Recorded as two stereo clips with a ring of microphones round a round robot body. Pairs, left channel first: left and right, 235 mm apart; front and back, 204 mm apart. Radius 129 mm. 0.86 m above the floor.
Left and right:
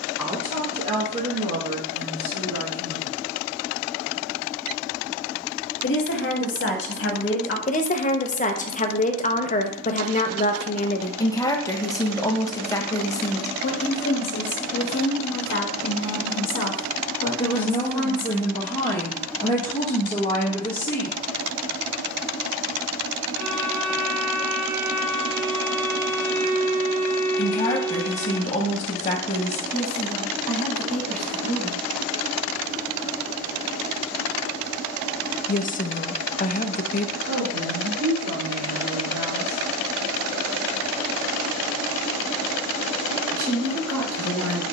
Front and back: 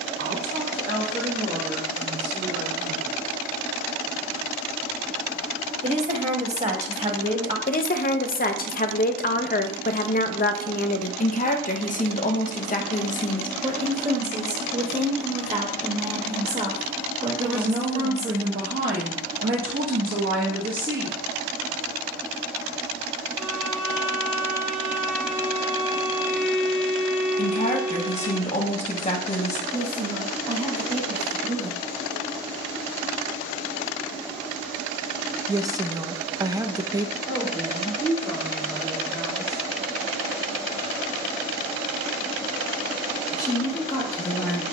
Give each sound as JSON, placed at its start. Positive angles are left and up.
{"t": 0.2, "sound": "a woman speaking", "azimuth_deg": -170, "distance_m": 1.1}
{"t": 5.8, "sound": "a woman speaking", "azimuth_deg": 125, "distance_m": 1.2}
{"t": 7.7, "sound": "a woman speaking", "azimuth_deg": 35, "distance_m": 0.6}
{"t": 11.2, "sound": "a woman speaking", "azimuth_deg": 20, "distance_m": 0.8}
{"t": 13.6, "sound": "a woman speaking", "azimuth_deg": 125, "distance_m": 1.0}
{"t": 17.4, "sound": "a woman speaking", "azimuth_deg": 155, "distance_m": 1.2}
{"t": 23.4, "sound": "a violin", "azimuth_deg": -85, "distance_m": 1.6}
{"t": 27.4, "sound": "a woman speaking", "azimuth_deg": 40, "distance_m": 0.9}
{"t": 29.7, "sound": "a woman speaking", "azimuth_deg": -100, "distance_m": 2.5}
{"t": 35.5, "sound": "a woman speaking", "azimuth_deg": 115, "distance_m": 0.5}
{"t": 37.3, "sound": "a woman speaking", "azimuth_deg": -90, "distance_m": 1.1}
{"t": 43.3, "sound": "a woman speaking", "azimuth_deg": -75, "distance_m": 1.6}